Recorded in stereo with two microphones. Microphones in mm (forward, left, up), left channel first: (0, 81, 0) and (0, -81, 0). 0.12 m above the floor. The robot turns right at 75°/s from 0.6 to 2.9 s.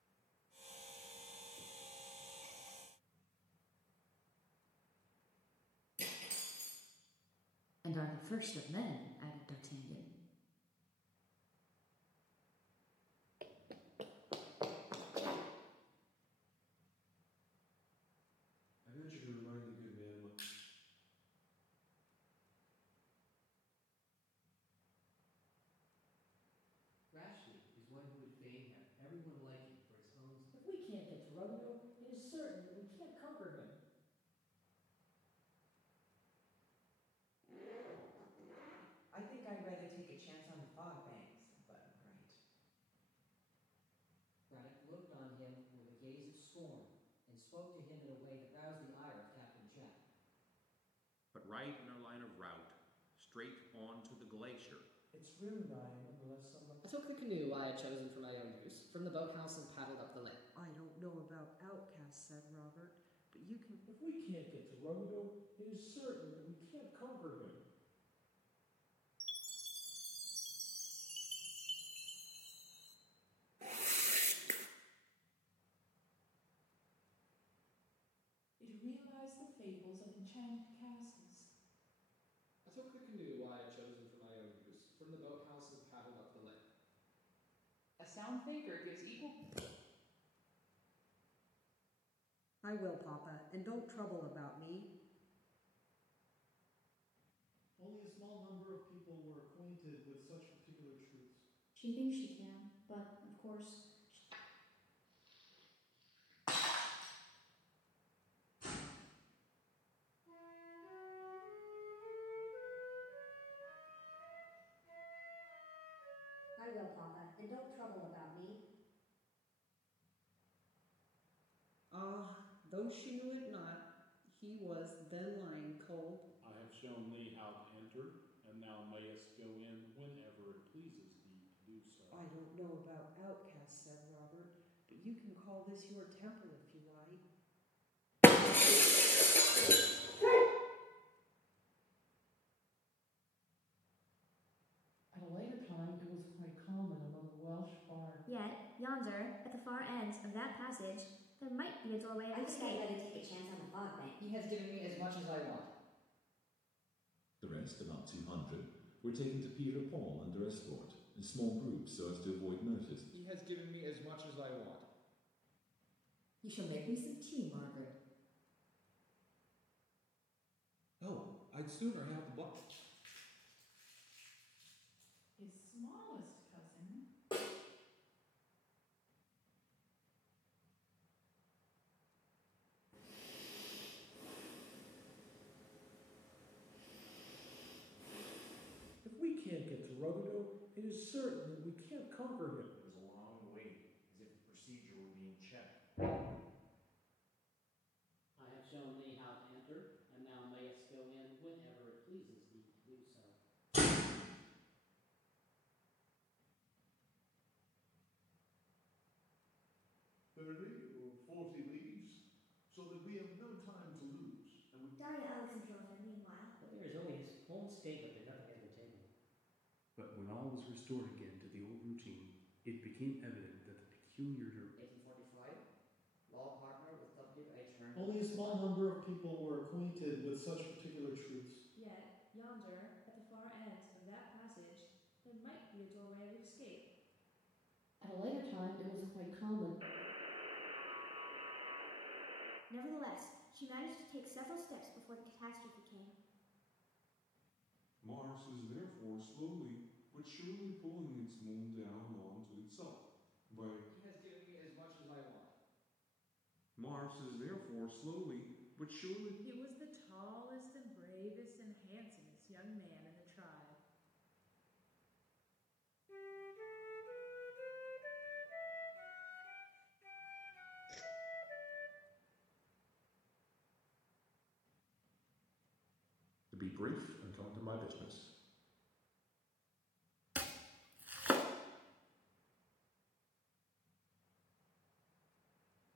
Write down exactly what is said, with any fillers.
And are the first of men, added D'Artagnan. I bet you can remind the good man what. Rashleigh is one who would fain have everyone like him for his own. If we can't get to Romeo, it is certain that we can't conquer him. I think I'd rather take a chance on the fog banks, but right. Braddock looked on him with a gaze of scorn and spoke to him in a way that roused the ire of Captain Jack. But right in our line of route, straight on to the glacier. It's rude, I am, unless someone... I took the canoe I had chosen for my own use from the boathouse and paddled up the lake. I don't know about outcasts, said Robert, but you can... If we can't get to Romeo, it is certain that we can't conquer him. It realized the fables of enchanted castles. I took the canoe I had chosen for my own use from the boathouse and paddled up the lake. A sound thinker gives equal... I will, Papa, and don't trouble about me. Only a small number of people were acquainted with such particular truths. She thinks she can, but, of course... She... I will, Papa, and don't trouble about me. Ah, though she knew it not, he was then lying cold. I have shown thee how to enter, and thou mayest go in whenever it pleases thee to do so. I don't know about outcasts, said Robert, but you can call this your temple if you like. At a later time, it was quite common among the Welsh bards. Yet, yonder, at the far ends of that passage, there might be a doorway of escape. I think I'd rather take a chance on the fog bank. He has given me as much as I want. The rest, about two hundred, were taken to Peter Paul under escort, in small groups so as to avoid notice. He has given me as much as I want. You shall make me some tea, Margaret. Oh, I'd sooner have the book. His smallest cousin. If we can't get to Romeo, it is certain that we can't conquer him. It was a long wait, as if the procedure were being checked. I have shown thee how to enter, and thou mayest go in whenever it pleases thee to do so. Thirty or forty leagues, so that we have no time to lose. And we die out control them meanwhile. But there is only his own statement that nothing has been taken. But when all was restored again to the old routine, it became evident that the peculiar... eighteen forty-five, law partner with W H Hearn. Only a small number of people were acquainted with such particular truths. Yet, yonder, at the far end of that passage, there might be a doorway of escape. At a later time, it was quite common. Nevertheless, she managed to take several steps before the catastrophe came. Mars is therefore slowly but surely pulling its moon down onto itself. By he has given me as much as I want. Mars is therefore slowly but surely... He was the tallest and bravest and handsomest young man in the tribe. To be brief and come to my business.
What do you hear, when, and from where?
6.0 s cutlery clinking: 50° right (ahead or behind), 1.4 m
7.8 s a woman speaking: 25° left (ahead or behind), 1.4 m
13.4 s running footsteps: 65° right (ahead or behind), 0.7 m; by 15.4 s 20° right (ahead or behind), 3 m
18.9 s a man speaking: 40° left (ahead or behind), 3.5 m
20.4 s crushing: 75° left (ahead or behind), 2.5 m
27.1 s a man speaking: 70° left (ahead or behind), 4.5 m
30.5 s a man speaking: 35° left (ahead or behind), 4.5 m
37.4 s a zipper: 5° left (ahead or behind), 2 m
39.1 s a woman speaking: 20° left (ahead or behind), 4.5 m
44.5 s a man speaking: 70° left (ahead or behind), 5 m
51.3 s a man speaking: centre (ahead or behind), 1.1 m
55.1 s a woman speaking: 10° right (ahead or behind), 3.5 m
56.8 s a man speaking: 35° right (ahead or behind), 1.2 m
60.5 s a woman speaking: 5° right (ahead or behind), 1.1 m
63.9 s a man speaking: 35° left (ahead or behind), 3 m
69.2 s a chime: 45° right (ahead or behind), 0.6 m
73.6 s a whoosh: 50° right (ahead or behind), 0.6 m
78.6 s a woman speaking: 45° left (ahead or behind), 4 m
82.7 s a man speaking: 45° right (ahead or behind), 2.5 m
88.0 s a woman speaking: 20° left (ahead or behind), 2.5 m
89.4 s scissors: 20° right (ahead or behind), 1.0 m
92.6 s a woman speaking: 15° left (ahead or behind), 1.1 m
97.8 s a man speaking: 55° left (ahead or behind), 2.5 m
101.8 s a woman speaking: 50° left (ahead or behind), 3 m
104.3 s keys jangling: 30° right (ahead or behind), 2 m
106.5 s breaking glass: 30° left (ahead or behind), 3 m
108.6 s a door slam: 60° left (ahead or behind), 6 m
110.3 s a flute: 40° left (ahead or behind), 5 m
116.6 s a woman speaking: 75° left (ahead or behind), 4 m
121.9 s a woman speaking: 40° right (ahead or behind), 1.4 m
126.4 s a man speaking: 40° right (ahead or behind), 2 m
132.1 s a woman speaking: 50° right (ahead or behind), 1.8 m
138.2 s breaking glass: 15° left (ahead or behind), 1.1 m
145.1 s a woman speaking: 55° left (ahead or behind), 4.5 m
148.3 s a woman speaking: 15° left (ahead or behind), 1.1 m
152.3 s a woman speaking: 30° left (ahead or behind), 5.5 m
154.2 s a man speaking: 55° right (ahead or behind), 2.5 m
157.4 s a man speaking: 30° left (ahead or behind), 1.5 m
163.1 s a man speaking: 30° right (ahead or behind), 1.5 m
166.4 s a woman speaking: 30° right (ahead or behind), 1.8 m
171.0 s a man speaking: 45° right (ahead or behind), 1.5 m
172.5 s crumpling: 30° left (ahead or behind), 5 m
175.4 s a woman speaking: 50° left (ahead or behind), 3.5 m
177.3 s a snare drum: 30° left (ahead or behind), 4 m
182.9 s breathing: 15° left (ahead or behind), 1.8 m
189.1 s a man speaking: 15° right (ahead or behind), 1.8 m
192.7 s a man speaking: 55° left (ahead or behind), 5 m
196.0 s a thud: 60° left (ahead or behind), 4.5 m
198.4 s a man speaking: 35° left (ahead or behind), 2.5 m
203.7 s a door slam: 45° right (ahead or behind), 2.5 m
210.4 s a man speaking: 40° left (ahead or behind), 5.5 m
215.0 s a woman speaking: 45° left (ahead or behind), 2 m
216.6 s a man speaking: 45° right (ahead or behind), 2 m
220.0 s a man speaking: 10° right (ahead or behind), 1.7 m
224.8 s a man speaking: 75° left (ahead or behind), 5.5 m
227.9 s a man speaking: 40° left (ahead or behind), 2.5 m
231.8 s a woman speaking: 40° left (ahead or behind), 1.4 m
238.0 s a woman speaking: 30° right (ahead or behind), 2.5 m
239.8 s a buzzer: 35° right (ahead or behind), 0.5 m
242.7 s a woman speaking: 25° right (ahead or behind), 1.4 m
248.0 s a man speaking: 30° left (ahead or behind), 4 m
253.9 s a man speaking: 75° left (ahead or behind), 5 m
256.8 s a man speaking: 10° left (ahead or behind), 1.4 m
259.4 s a woman speaking: 15° right (ahead or behind), 1.5 m
266.1 s a flute: 15° left (ahead or behind), 0.8 m
270.9 s a whoosh: centre (ahead or behind), 0.8 m
276.5 s a man speaking: 25° right (ahead or behind), 1.5 m
280.4 s chopping: 10° right (ahead or behind), 0.8 m